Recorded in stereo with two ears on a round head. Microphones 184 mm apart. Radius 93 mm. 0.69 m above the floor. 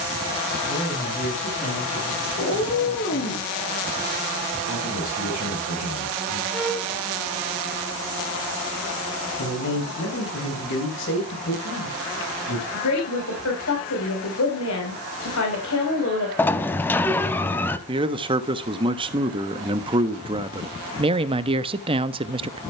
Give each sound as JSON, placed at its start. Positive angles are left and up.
{"t": 0.7, "sound": "a man speaking", "side_deg": 40, "distance_m": 5.0}
{"t": 2.4, "sound": "a cat meowing", "side_deg": 55, "distance_m": 5.0}
{"t": 4.7, "sound": "a man speaking", "side_deg": 80, "distance_m": 5.5}
{"t": 6.5, "sound": "a violin", "side_deg": 5, "distance_m": 5.0}
{"t": 9.4, "sound": "a man speaking", "side_deg": 65, "distance_m": 5.0}
{"t": 12.7, "sound": "a woman speaking", "side_deg": 80, "distance_m": 4.0}
{"t": 16.4, "sound": "a sliding door", "side_deg": 10, "distance_m": 0.8}
{"t": 17.9, "sound": "a man speaking", "side_deg": -25, "distance_m": 0.8}
{"t": 21.0, "sound": "a man speaking", "side_deg": -25, "distance_m": 0.5}